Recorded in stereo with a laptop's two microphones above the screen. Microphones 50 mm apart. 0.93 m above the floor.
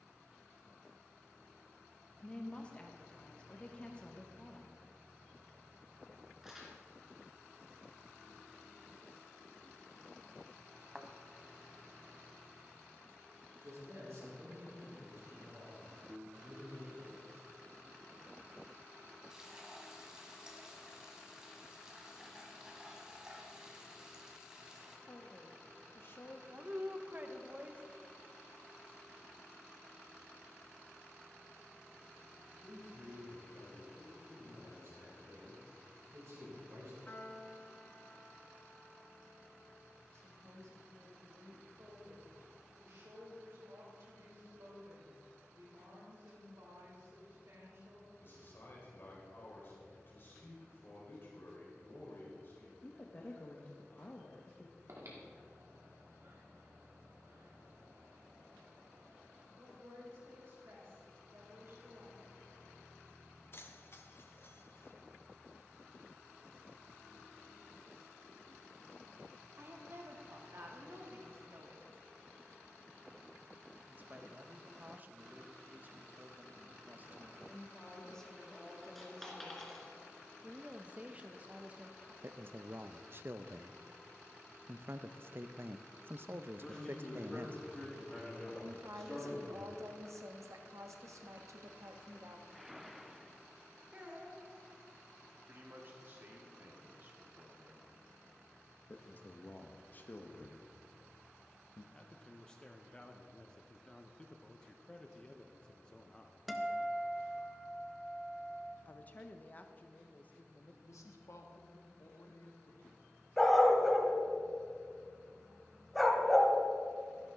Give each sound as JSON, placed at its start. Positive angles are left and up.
{"t": 2.2, "sound": "a woman speaking", "side_deg": 20, "distance_m": 1.0}
{"t": 6.4, "sound": "crumpling", "side_deg": -10, "distance_m": 3.5}
{"t": 10.9, "sound": "a thud", "side_deg": -5, "distance_m": 1.1}
{"t": 13.6, "sound": "a man speaking", "side_deg": -60, "distance_m": 3.0}
{"t": 16.1, "sound": "a piano", "side_deg": -45, "distance_m": 0.6}
{"t": 19.3, "sound": "frying", "side_deg": -15, "distance_m": 2.5}
{"t": 25.1, "sound": "a woman speaking", "side_deg": 45, "distance_m": 1.3}
{"t": 26.5, "sound": "a woman speaking", "side_deg": -35, "distance_m": 1.0}
{"t": 32.6, "sound": "a man speaking", "side_deg": -80, "distance_m": 4.0}
{"t": 37.1, "sound": "a piano", "side_deg": 40, "distance_m": 0.9}
{"t": 40.1, "sound": "a woman speaking", "side_deg": -55, "distance_m": 1.6}
{"t": 41.8, "sound": "a woman speaking", "side_deg": -70, "distance_m": 4.0}
{"t": 48.2, "sound": "a man speaking", "side_deg": 45, "distance_m": 4.0}
{"t": 52.8, "sound": "a woman speaking", "side_deg": 30, "distance_m": 1.1}
{"t": 54.9, "sound": "breathing", "side_deg": -75, "distance_m": 2.5}
{"t": 59.6, "sound": "a woman speaking", "side_deg": -60, "distance_m": 4.0}
{"t": 63.5, "sound": "keys jangling", "side_deg": 50, "distance_m": 0.7}
{"t": 69.6, "sound": "a woman speaking", "side_deg": -50, "distance_m": 1.4}
{"t": 73.9, "sound": "a man speaking", "side_deg": -35, "distance_m": 0.7}
{"t": 77.5, "sound": "a woman speaking", "side_deg": 10, "distance_m": 2.5}
{"t": 79.0, "sound": "a dropped coin", "side_deg": 0, "distance_m": 2.5}
{"t": 80.4, "sound": "a woman speaking", "side_deg": -25, "distance_m": 0.5}
{"t": 82.2, "sound": "a man speaking", "side_deg": -45, "distance_m": 0.5}
{"t": 86.6, "sound": "a man speaking", "side_deg": 15, "distance_m": 2.5}
{"t": 88.6, "sound": "a woman speaking", "side_deg": -70, "distance_m": 1.0}
{"t": 92.5, "sound": "a whoosh", "side_deg": -5, "distance_m": 0.5}
{"t": 93.9, "sound": "a child speaking", "side_deg": -25, "distance_m": 1.6}
{"t": 95.5, "sound": "a man speaking", "side_deg": -40, "distance_m": 1.5}
{"t": 98.9, "sound": "a man speaking", "side_deg": 40, "distance_m": 0.7}
{"t": 101.9, "sound": "a man speaking", "side_deg": 20, "distance_m": 0.7}
{"t": 106.5, "sound": "a guitar", "side_deg": 0, "distance_m": 0.7}
{"t": 108.8, "sound": "a woman speaking", "side_deg": 35, "distance_m": 0.6}
{"t": 110.8, "sound": "a man speaking", "side_deg": 75, "distance_m": 1.4}
{"t": 113.4, "sound": "a dog barking", "side_deg": 5, "distance_m": 1.1}